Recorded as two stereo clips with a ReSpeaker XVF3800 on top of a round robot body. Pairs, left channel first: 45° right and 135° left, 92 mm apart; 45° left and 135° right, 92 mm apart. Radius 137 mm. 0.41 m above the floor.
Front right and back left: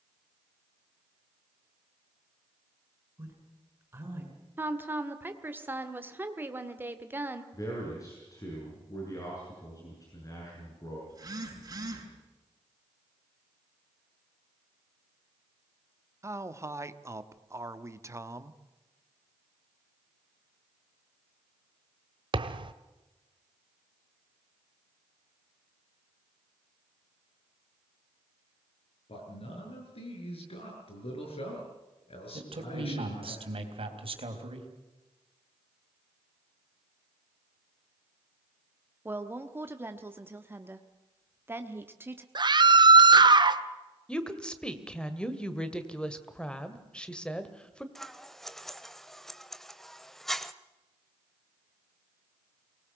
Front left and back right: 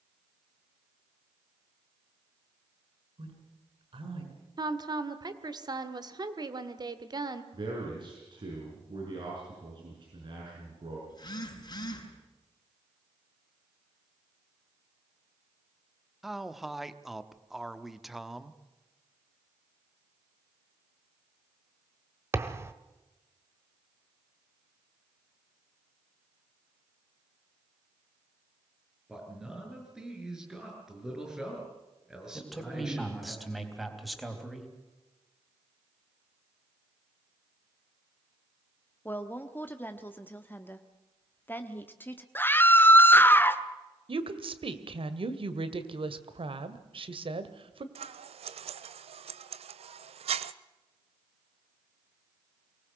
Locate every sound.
3.2 s a man speaking: 160° right, 8 m
4.6 s a woman speaking: 160° right, 2 m
7.5 s a man speaking: 100° right, 6 m
11.1 s a phone buzzing: 85° left, 5 m
16.2 s a man speaking: 140° left, 1.3 m
22.3 s a thud: 165° left, 1.2 m
29.1 s a man speaking: 50° right, 6.5 m
32.3 s a man speaking: 135° left, 3.5 m
39.0 s a woman speaking: 95° left, 1.2 m
42.4 s a scream: 110° left, 1.6 m
44.1 s a woman speaking: 125° right, 2.0 m
48.0 s scissors: 130° right, 0.6 m